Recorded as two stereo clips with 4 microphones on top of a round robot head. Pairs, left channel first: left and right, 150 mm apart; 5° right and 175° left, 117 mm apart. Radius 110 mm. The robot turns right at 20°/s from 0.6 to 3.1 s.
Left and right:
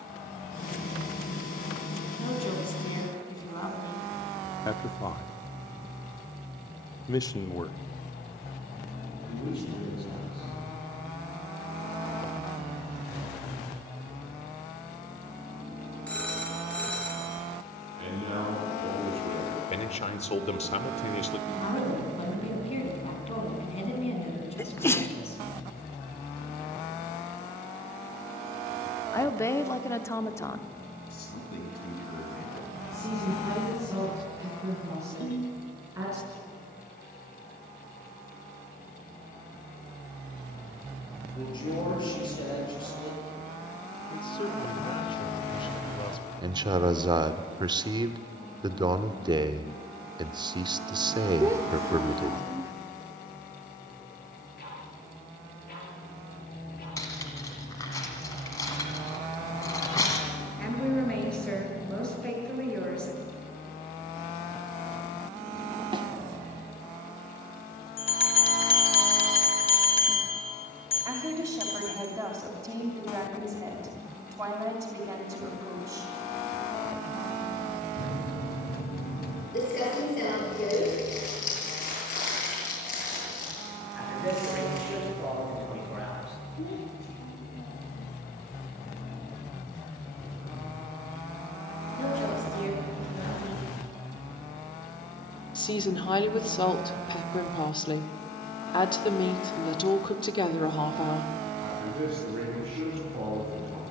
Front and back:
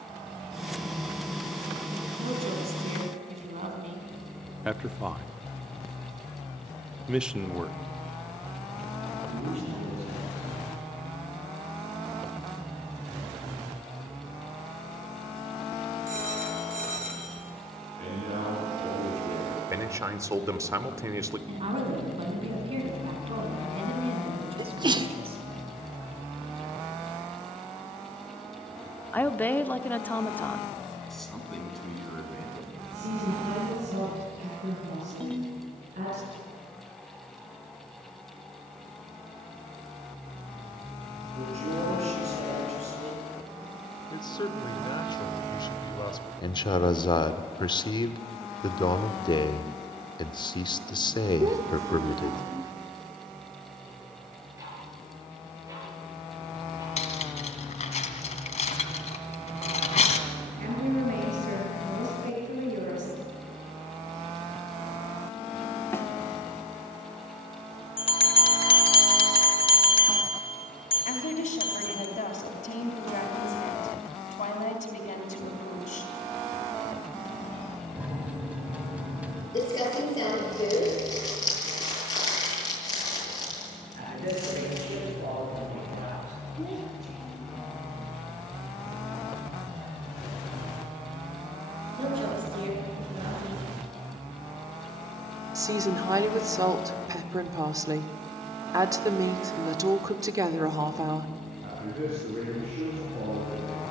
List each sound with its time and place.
2.2 s a woman speaking: 135° left, 4 m; by 4.1 s 155° left, 4 m
4.7 s a man speaking: 100° left, 0.8 m
9.2 s a man speaking: 155° left, 8.5 m
16.1 s a phone ringing: 170° left, 5 m
18.0 s a man speaking: 140° right, 4.5 m
19.7 s a man speaking: 115° left, 1.4 m
21.5 s a woman speaking: 135° left, 5.5 m
24.6 s a sneeze: 155° left, 1.6 m
29.1 s a woman speaking: 45° left, 1.0 m
31.1 s a man speaking: 80° left, 5 m
32.9 s a woman speaking: 160° right, 5.5 m
35.2 s a ringtone: 75° left, 2 m
41.4 s a man speaking: 150° left, 9.5 m
44.1 s a man speaking: 35° left, 1.7 m
46.4 s a man speaking: 40° right, 1.0 m
51.4 s a child speaking: 150° right, 0.9 m
54.6 s ticking: 110° left, 7.5 m
57.0 s cutlery clinking: 20° left, 2 m
60.6 s a woman speaking: 175° left, 8.5 m
65.9 s a snare drum: 65° right, 1.6 m
68.0 s a bell: 30° left, 3.5 m
71.0 s a woman speaking: 10° right, 2.5 m
78.0 s a microwave: 95° left, 3 m
79.5 s crumpling: 50° left, 9.5 m
84.0 s a man speaking: 175° right, 9 m
86.6 s a child speaking: 85° left, 6 m
92.0 s a woman speaking: 125° left, 9 m
95.5 s a woman speaking: 130° left, 1.3 m
101.6 s a man speaking: 145° right, 5 m